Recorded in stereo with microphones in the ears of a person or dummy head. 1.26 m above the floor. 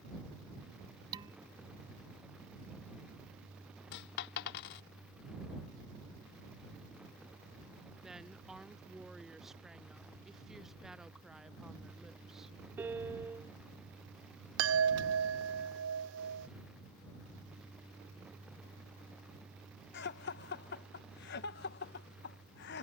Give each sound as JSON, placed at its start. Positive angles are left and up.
{"t": 1.1, "sound": "dishes clattering", "side_deg": -25}
{"t": 3.9, "sound": "a dropped coin", "side_deg": 55}
{"t": 8.0, "sound": "a woman speaking", "side_deg": -5}
{"t": 12.8, "sound": "a piano", "side_deg": -10}
{"t": 14.6, "sound": "a chime", "side_deg": -75}
{"t": 19.9, "sound": "laughter", "side_deg": 55}